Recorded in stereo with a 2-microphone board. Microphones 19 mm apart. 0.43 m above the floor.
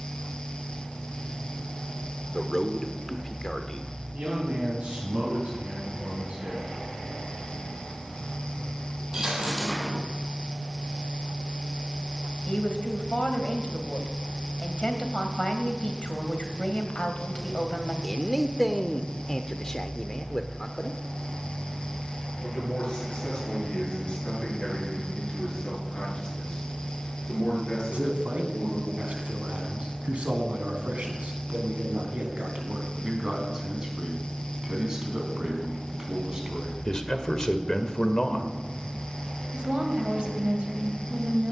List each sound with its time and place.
2.3 s a man speaking: 25° left (ahead or behind), 1.2 m
4.1 s a man speaking: 70° right (ahead or behind), 5 m
9.1 s a dropped coin: 25° right (ahead or behind), 3.5 m
12.5 s a woman speaking: 65° left (ahead or behind), 2 m
18.0 s a man speaking: 25° left (ahead or behind), 0.8 m
22.4 s a man speaking: 50° left (ahead or behind), 8 m
27.9 s a man speaking: 75° right (ahead or behind), 3 m
32.9 s a man speaking: 30° right (ahead or behind), 4 m
36.9 s a man speaking: 35° left (ahead or behind), 1.6 m
39.5 s a woman speaking: 60° right (ahead or behind), 2.5 m